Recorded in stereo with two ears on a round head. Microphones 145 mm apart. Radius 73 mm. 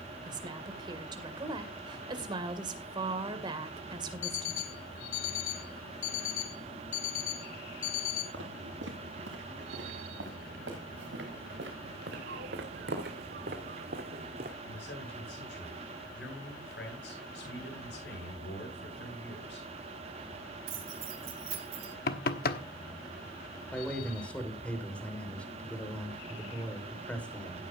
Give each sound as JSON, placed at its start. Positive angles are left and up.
{"t": 0.2, "sound": "a woman speaking", "side_deg": -30, "distance_m": 2.5}
{"t": 4.2, "sound": "an alarm clock", "side_deg": 75, "distance_m": 2.5}
{"t": 8.3, "sound": "footsteps", "side_deg": -85, "distance_m": 7.0}
{"t": 14.7, "sound": "a man speaking", "side_deg": 80, "distance_m": 9.5}
{"t": 20.7, "sound": "keys jangling", "side_deg": -75, "distance_m": 4.0}
{"t": 22.1, "sound": "knocking", "side_deg": 60, "distance_m": 1.1}
{"t": 23.7, "sound": "a man speaking", "side_deg": 10, "distance_m": 3.0}